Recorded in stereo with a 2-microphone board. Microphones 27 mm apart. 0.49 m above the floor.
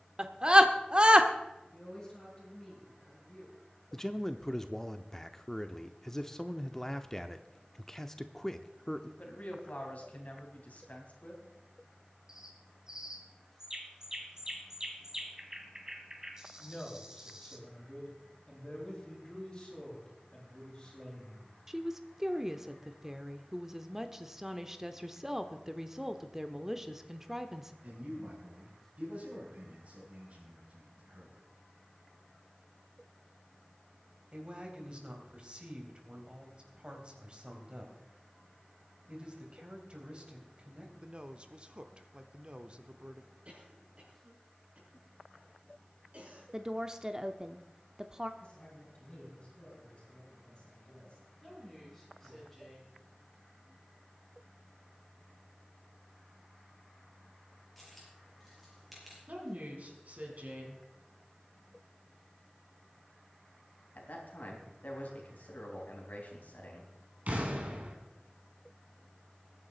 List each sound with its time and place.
0.2 s a scream: 30° right (ahead or behind), 1.3 m; by 1.3 s 35° right (ahead or behind), 1.1 m
1.7 s a woman speaking: 20° left (ahead or behind), 8 m
3.9 s a man speaking: 15° left (ahead or behind), 0.7 m
9.2 s a woman speaking: 55° left (ahead or behind), 3 m
12.3 s a bird: 20° right (ahead or behind), 1.8 m
16.6 s a man speaking: 25° left (ahead or behind), 8 m
21.7 s a woman speaking: 15° right (ahead or behind), 0.9 m
27.8 s a man speaking: 50° right (ahead or behind), 5 m
34.3 s a man speaking: 35° right (ahead or behind), 3 m
41.0 s a man speaking: 40° right (ahead or behind), 0.9 m
43.5 s a cough: 45° right (ahead or behind), 7 m
46.5 s a woman speaking: 20° right (ahead or behind), 0.7 m
48.4 s a man speaking: 35° left (ahead or behind), 7 m
51.4 s a woman speaking: centre (ahead or behind), 9 m
57.8 s a dropped coin: centre (ahead or behind), 6 m
59.3 s a woman speaking: 55° right (ahead or behind), 3.5 m
64.0 s a man speaking: 75° left (ahead or behind), 3.5 m
67.3 s an explosion: 60° right (ahead or behind), 2.5 m